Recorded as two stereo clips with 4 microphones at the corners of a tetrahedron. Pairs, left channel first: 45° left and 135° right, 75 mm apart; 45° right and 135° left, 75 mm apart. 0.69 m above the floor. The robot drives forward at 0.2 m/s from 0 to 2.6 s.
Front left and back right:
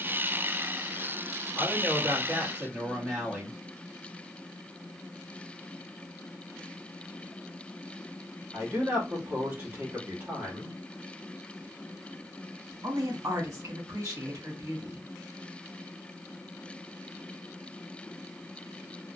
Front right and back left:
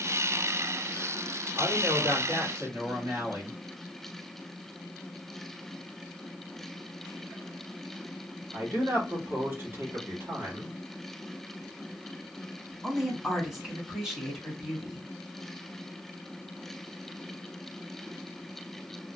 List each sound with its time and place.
1.6 s a woman speaking: 150° left, 1.3 m; by 3.6 s 155° left, 1.4 m
8.5 s a man speaking: 170° left, 1.6 m
12.8 s a woman speaking: 145° right, 1.5 m